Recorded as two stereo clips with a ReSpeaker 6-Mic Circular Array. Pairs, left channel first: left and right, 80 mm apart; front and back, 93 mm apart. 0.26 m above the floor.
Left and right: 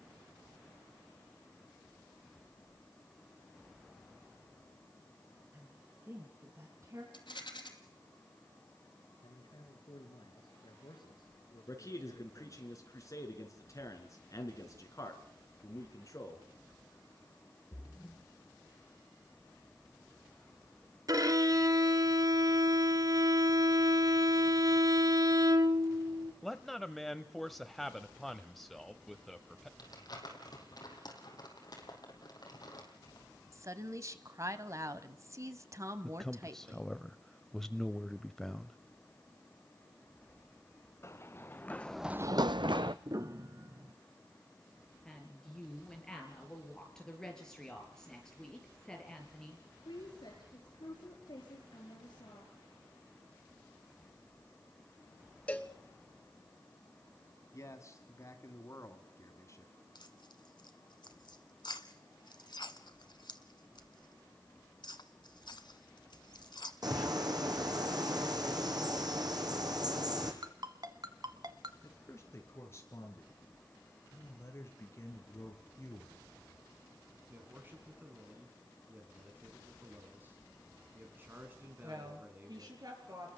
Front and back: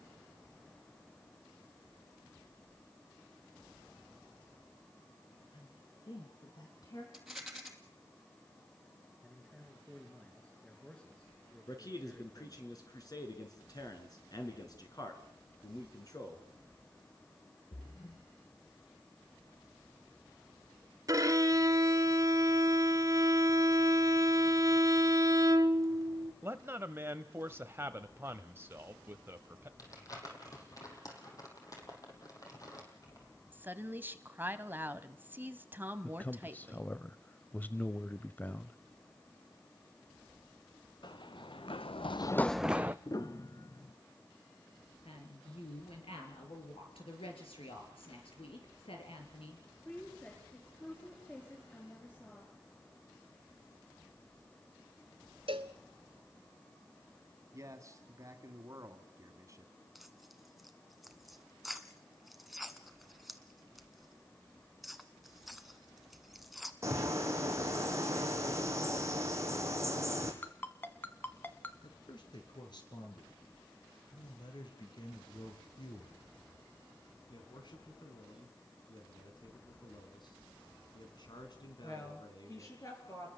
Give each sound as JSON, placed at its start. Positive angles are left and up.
{"t": 5.5, "sound": "a woman speaking", "azimuth_deg": -25, "distance_m": 4.0}
{"t": 7.1, "sound": "a rattle", "azimuth_deg": 95, "distance_m": 2.5}
{"t": 9.2, "sound": "a man speaking", "azimuth_deg": 80, "distance_m": 3.0}
{"t": 11.7, "sound": "a man speaking", "azimuth_deg": 45, "distance_m": 4.0}
{"t": 17.7, "sound": "a splash", "azimuth_deg": 25, "distance_m": 4.0}
{"t": 21.1, "sound": "a violin", "azimuth_deg": -130, "distance_m": 1.0}
{"t": 26.4, "sound": "a man speaking", "azimuth_deg": 175, "distance_m": 1.1}
{"t": 29.8, "sound": "crumpling", "azimuth_deg": 50, "distance_m": 4.5}
{"t": 33.5, "sound": "a woman speaking", "azimuth_deg": -120, "distance_m": 1.3}
{"t": 36.0, "sound": "a man speaking", "azimuth_deg": 15, "distance_m": 0.9}
{"t": 41.0, "sound": "running footsteps", "azimuth_deg": 35, "distance_m": 1.8}
{"t": 43.0, "sound": "a piano", "azimuth_deg": -50, "distance_m": 1.2}
{"t": 45.0, "sound": "a woman speaking", "azimuth_deg": 10, "distance_m": 5.5}
{"t": 49.9, "sound": "a woman speaking", "azimuth_deg": 70, "distance_m": 5.5}
{"t": 55.5, "sound": "a cowbell", "azimuth_deg": 165, "distance_m": 1.2}
{"t": 57.5, "sound": "a man speaking", "azimuth_deg": 130, "distance_m": 2.0}
{"t": 60.0, "sound": "tearing paper", "azimuth_deg": 90, "distance_m": 1.4}
{"t": 66.8, "sound": "a bird", "azimuth_deg": -120, "distance_m": 3.5}
{"t": 70.4, "sound": "a ringtone", "azimuth_deg": -65, "distance_m": 1.4}
{"t": 71.8, "sound": "a man speaking", "azimuth_deg": 35, "distance_m": 4.0}
{"t": 77.3, "sound": "a man speaking", "azimuth_deg": -30, "distance_m": 3.0}
{"t": 81.8, "sound": "a woman speaking", "azimuth_deg": -55, "distance_m": 6.0}